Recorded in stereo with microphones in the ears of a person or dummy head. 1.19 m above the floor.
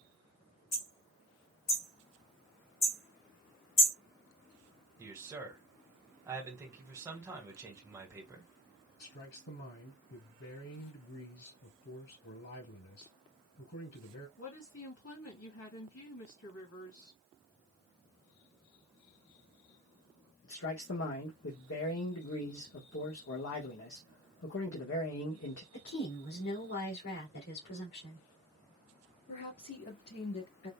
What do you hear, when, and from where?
0.7 s hammering: 60° left (ahead or behind), 1.8 m
5.0 s a man speaking: 15° right (ahead or behind), 1.6 m
9.0 s a man speaking: 70° left (ahead or behind), 3.5 m
14.4 s a woman speaking: 60° left (ahead or behind), 2.5 m
20.4 s a man speaking: 65° left (ahead or behind), 1.2 m
25.7 s a woman speaking: 80° left, 2.5 m
29.3 s a woman speaking: 85° left, 2 m